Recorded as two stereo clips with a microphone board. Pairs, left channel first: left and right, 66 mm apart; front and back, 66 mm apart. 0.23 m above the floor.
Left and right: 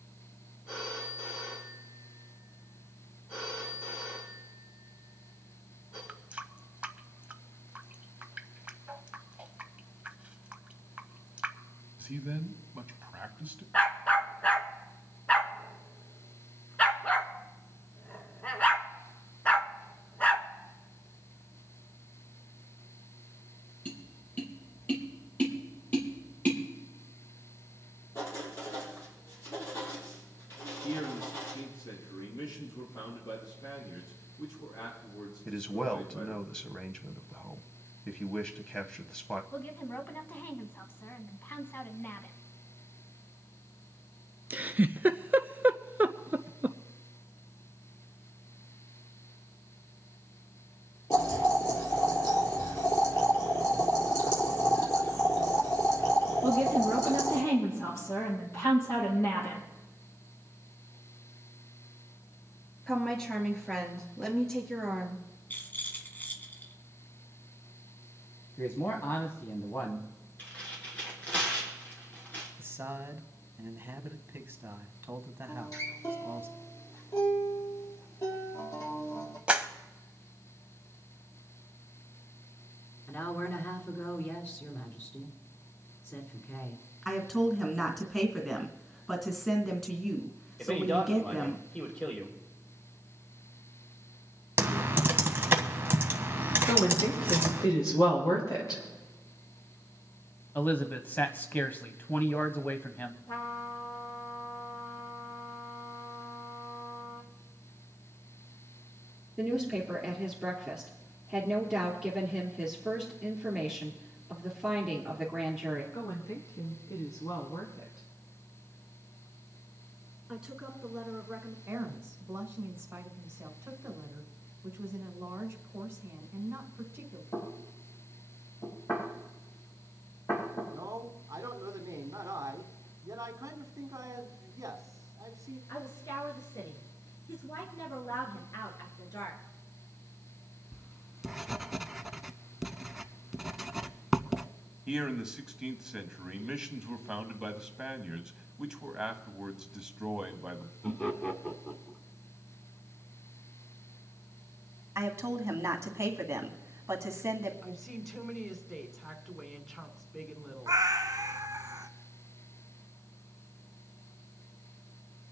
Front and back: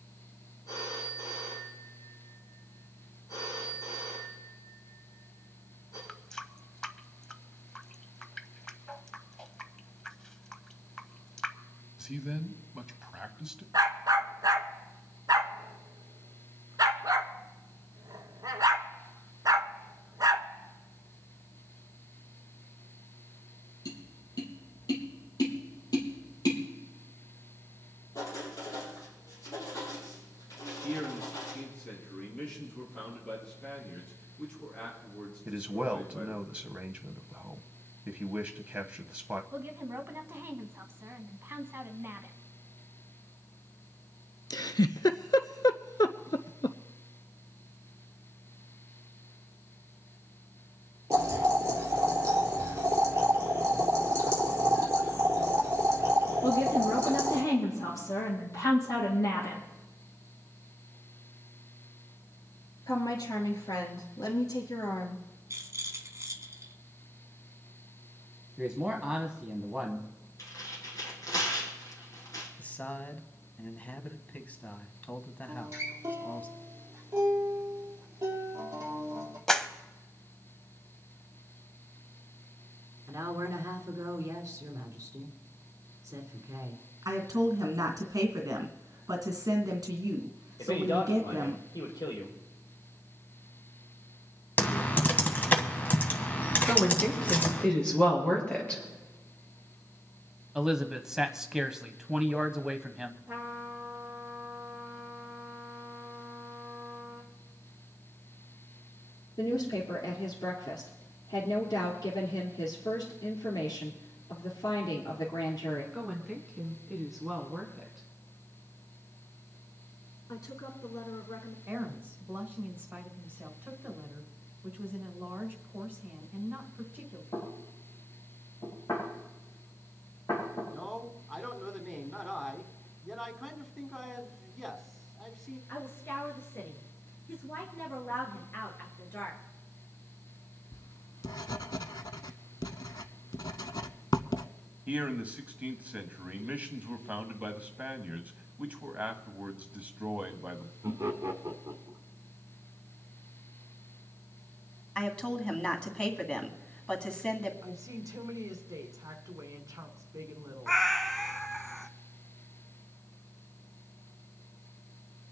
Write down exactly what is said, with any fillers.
Is he then much practiced? Here in the sixteenth century, missions were founded by the Spaniards, which were afterwards... It is well to know this arrangement of the home, if you wish to capture the spot. We'll give him rope enough to hang himself, sir, and then pounce out and nab him. We'll give him rope enough to hang himself, sir, and then pounce out and nab him. Come, my charming friend, let me take your arm. There is more honesty in the one. Beside an inhabited pigsty, told that the house was also... An hour and a half ago, yes, Your Majesty, said Fouquet. I have told him not to pay for them, but to send them to you. If so when you get them, him, he would kill you. Go and get them. It is well worth it. Elizabeth sat scarcely twenty yards away from him. The newspaper at his breakfast had no doubt given him his first information of the finding of the grand jury. Go and thank him. It is well worth it. I took up the letter of recommendation. Aramis, blushing in spite of himself, took the letter, which was in a large, coarse hand, and not particularly... No, I don't know the name, not I. Yet I kind of think I have, yes, I've seen... I will scour the city. His wife never allowed him out after dark. Here in the sixteenth century, missions were founded by the Spaniards, which were afterwards destroyed by the... I have told him not to pay for them, but to send them... I've seen too many estates hacked away in chunks, big and little.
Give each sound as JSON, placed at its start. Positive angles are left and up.
{"t": 0.7, "sound": "a phone ringing", "azimuth_deg": 35, "distance_m": 9.0}
{"t": 6.1, "sound": "a running tap", "azimuth_deg": -65, "distance_m": 0.6}
{"t": 12.0, "sound": "a man speaking", "azimuth_deg": -110, "distance_m": 1.1}
{"t": 13.7, "sound": "a dog barking", "azimuth_deg": 160, "distance_m": 1.0}
{"t": 23.9, "sound": "tapping", "azimuth_deg": 20, "distance_m": 3.5}
{"t": 28.1, "sound": "writing", "azimuth_deg": 40, "distance_m": 9.0}
{"t": 30.8, "sound": "a man speaking", "azimuth_deg": 75, "distance_m": 5.5}
{"t": 35.5, "sound": "a man speaking", "azimuth_deg": 150, "distance_m": 0.9}
{"t": 39.5, "sound": "a woman speaking", "azimuth_deg": 140, "distance_m": 1.5}
{"t": 44.5, "sound": "a giggle", "azimuth_deg": -25, "distance_m": 0.7}
{"t": 51.1, "sound": "boiling", "azimuth_deg": 130, "distance_m": 4.0}
{"t": 56.4, "sound": "a woman speaking", "azimuth_deg": 40, "distance_m": 6.5}
{"t": 62.9, "sound": "a woman speaking", "azimuth_deg": 10, "distance_m": 3.5}
{"t": 65.5, "sound": "a rattle", "azimuth_deg": 150, "distance_m": 1.3}
{"t": 68.6, "sound": "a man speaking", "azimuth_deg": 110, "distance_m": 1.4}
{"t": 70.4, "sound": "tearing paper", "azimuth_deg": 25, "distance_m": 4.0}
{"t": 72.6, "sound": "a man speaking", "azimuth_deg": -55, "distance_m": 1.3}
{"t": 75.5, "sound": "a guitar", "azimuth_deg": 130, "distance_m": 4.0}
{"t": 79.5, "sound": "a clap", "azimuth_deg": -70, "distance_m": 1.0}
{"t": 83.1, "sound": "a woman speaking", "azimuth_deg": 145, "distance_m": 2.5}
{"t": 87.0, "sound": "a woman speaking", "azimuth_deg": 170, "distance_m": 2.5}
{"t": 90.6, "sound": "a man speaking", "azimuth_deg": 20, "distance_m": 5.5}
{"t": 94.6, "sound": "typing on a keyboard", "azimuth_deg": -50, "distance_m": 1.3}
{"t": 96.7, "sound": "a woman speaking", "azimuth_deg": 70, "distance_m": 5.0}
{"t": 100.5, "sound": "a man speaking", "azimuth_deg": 110, "distance_m": 1.0}
{"t": 103.3, "sound": "a trumpet", "azimuth_deg": 110, "distance_m": 4.5}
{"t": 109.4, "sound": "a woman speaking", "azimuth_deg": 5, "distance_m": 3.5}
{"t": 115.9, "sound": "a woman speaking", "azimuth_deg": 95, "distance_m": 2.0}
{"t": 120.3, "sound": "a woman speaking", "azimuth_deg": -10, "distance_m": 3.0}
{"t": 121.7, "sound": "a woman speaking", "azimuth_deg": -125, "distance_m": 1.7}
{"t": 127.3, "sound": "knocking", "azimuth_deg": 45, "distance_m": 7.5}
{"t": 130.7, "sound": "a man speaking", "azimuth_deg": -85, "distance_m": 1.8}
{"t": 135.7, "sound": "a woman speaking", "azimuth_deg": 55, "distance_m": 3.5}
{"t": 140.7, "sound": "writing", "azimuth_deg": -5, "distance_m": 0.5}
{"t": 144.9, "sound": "a man speaking", "azimuth_deg": -155, "distance_m": 1.3}
{"t": 150.8, "sound": "laughter", "azimuth_deg": 160, "distance_m": 2.0}
{"t": 154.9, "sound": "a woman speaking", "azimuth_deg": -70, "distance_m": 1.9}
{"t": 157.6, "sound": "a woman speaking", "azimuth_deg": 175, "distance_m": 1.7}
{"t": 160.7, "sound": "a cat meowing", "azimuth_deg": -90, "distance_m": 0.8}